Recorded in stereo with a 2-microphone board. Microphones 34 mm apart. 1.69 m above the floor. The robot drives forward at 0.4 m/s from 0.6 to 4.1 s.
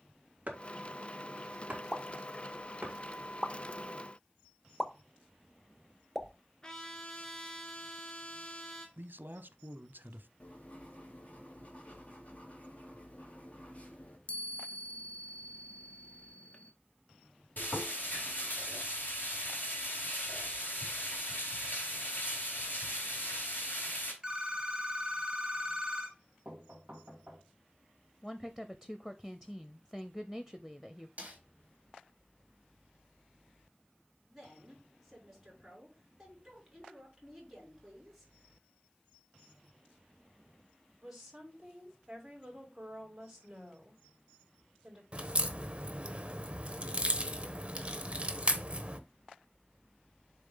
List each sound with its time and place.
0.5 s chopping: 50° right (ahead or behind), 1.9 m; by 2.9 s 35° right (ahead or behind), 2.5 m
1.9 s a pop: 5° left (ahead or behind), 1.2 m
6.6 s a trumpet: 25° left (ahead or behind), 2 m
9.0 s a man speaking: 70° right (ahead or behind), 0.7 m
10.4 s writing: 40° left (ahead or behind), 1.3 m
14.3 s a chime: 40° left (ahead or behind), 0.6 m
17.6 s frying: 60° left (ahead or behind), 3 m
24.2 s a phone ringing: 20° right (ahead or behind), 1.1 m
26.4 s knocking: 45° right (ahead or behind), 2.5 m
28.2 s a woman speaking: 10° left (ahead or behind), 0.5 m
31.2 s a snare drum: 40° right (ahead or behind), 3.5 m
34.2 s a woman speaking: centre (ahead or behind), 4 m
41.0 s a woman speaking: 5° right (ahead or behind), 4 m
45.1 s a crack: 30° right (ahead or behind), 0.8 m